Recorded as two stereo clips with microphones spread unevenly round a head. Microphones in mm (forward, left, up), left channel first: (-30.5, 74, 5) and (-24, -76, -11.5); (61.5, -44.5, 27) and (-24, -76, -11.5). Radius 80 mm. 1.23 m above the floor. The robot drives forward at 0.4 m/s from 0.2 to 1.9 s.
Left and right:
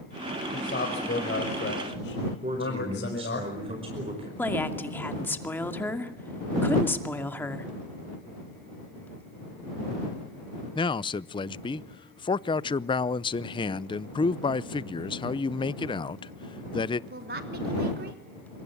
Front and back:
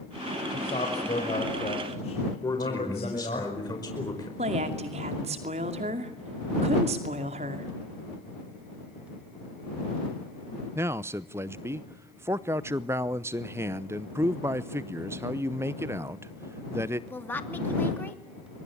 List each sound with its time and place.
0.5 s a man speaking: 55° left, 5 m; by 3.4 s 65° left, 4.5 m
2.4 s a man speaking: 30° right, 5 m
4.4 s a woman speaking: 170° left, 2.5 m
10.8 s a man speaking: 150° left, 0.6 m
17.1 s a woman speaking: 50° right, 3 m